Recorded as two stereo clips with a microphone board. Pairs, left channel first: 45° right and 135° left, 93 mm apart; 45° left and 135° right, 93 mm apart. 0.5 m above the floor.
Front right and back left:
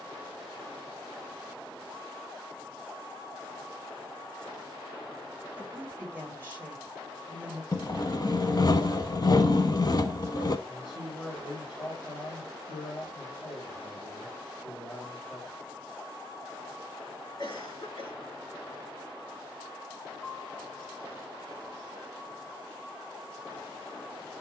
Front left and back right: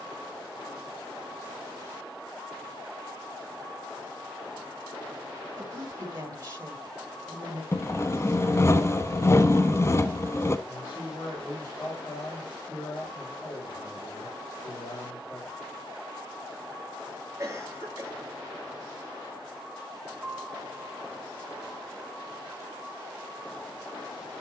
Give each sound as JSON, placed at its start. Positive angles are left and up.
{"t": 5.6, "sound": "a woman speaking", "azimuth_deg": -160, "distance_m": 2.5}
{"t": 7.7, "sound": "sawing", "azimuth_deg": -10, "distance_m": 0.6}
{"t": 10.7, "sound": "a man speaking", "azimuth_deg": -15, "distance_m": 7.5}
{"t": 17.4, "sound": "a cough", "azimuth_deg": -85, "distance_m": 3.5}
{"t": 20.2, "sound": "a piano", "azimuth_deg": -75, "distance_m": 1.9}